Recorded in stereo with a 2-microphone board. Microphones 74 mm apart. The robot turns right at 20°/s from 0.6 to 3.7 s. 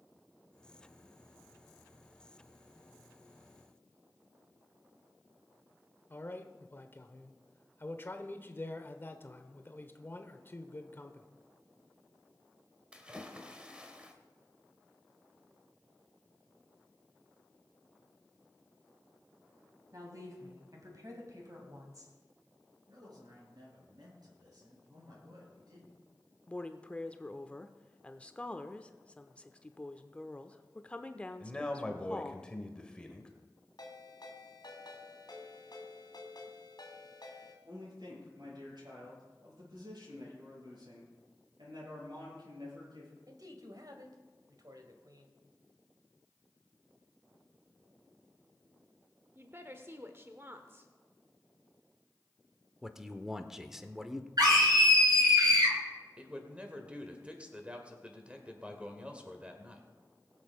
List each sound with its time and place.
6.1 s a man speaking: 30° left (ahead or behind), 1.1 m
12.9 s a splash: 15° right (ahead or behind), 1.4 m
19.9 s a woman speaking: 50° right (ahead or behind), 2.5 m
22.9 s a man speaking: 60° right (ahead or behind), 6.5 m
26.5 s a woman speaking: 15° left (ahead or behind), 0.7 m
31.4 s a man speaking: 10° left (ahead or behind), 1.5 m
33.8 s a ringtone: 70° left (ahead or behind), 2.5 m
37.6 s a man speaking: 75° right (ahead or behind), 7.5 m
43.3 s a man speaking: 55° right (ahead or behind), 2 m
49.4 s a woman speaking: 35° right (ahead or behind), 1.0 m
52.8 s a man speaking: 5° right (ahead or behind), 1.0 m
54.4 s a scream: 60° right (ahead or behind), 6 m
56.2 s a man speaking: 15° right (ahead or behind), 2 m